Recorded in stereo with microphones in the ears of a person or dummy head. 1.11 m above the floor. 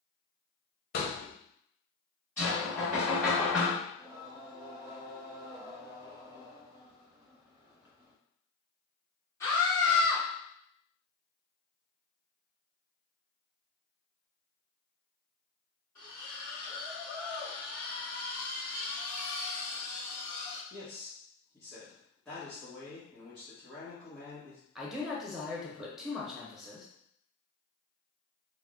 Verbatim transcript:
Yes, he said, that is the way in which the tyrannical man is... I do not desire to put too much emphasis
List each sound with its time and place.
0.9 s a thud: 45° left (ahead or behind), 0.7 m
2.4 s knocking: 10° left (ahead or behind), 1.8 m
3.9 s singing: 15° right (ahead or behind), 0.6 m
9.4 s a scream: 20° left (ahead or behind), 1.4 m
15.9 s a splash: 25° left (ahead or behind), 1.8 m
20.7 s a man speaking: 10° left (ahead or behind), 0.9 m
24.8 s a man speaking: 5° right (ahead or behind), 0.6 m